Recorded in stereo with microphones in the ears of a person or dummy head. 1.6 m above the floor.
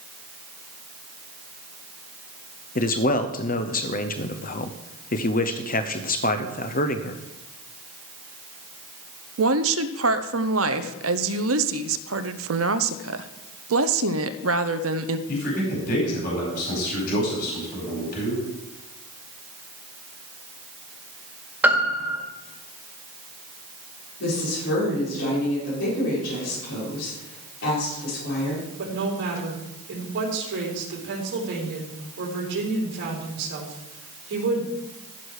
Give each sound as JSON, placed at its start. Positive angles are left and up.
{"t": 2.8, "sound": "a man speaking", "side_deg": 35, "distance_m": 0.7}
{"t": 9.4, "sound": "a woman speaking", "side_deg": -80, "distance_m": 0.8}
{"t": 15.3, "sound": "a man speaking", "side_deg": 60, "distance_m": 5.0}
{"t": 21.6, "sound": "a piano", "side_deg": -10, "distance_m": 1.7}
{"t": 24.2, "sound": "a woman speaking", "side_deg": 90, "distance_m": 5.0}
{"t": 28.8, "sound": "a woman speaking", "side_deg": -60, "distance_m": 4.0}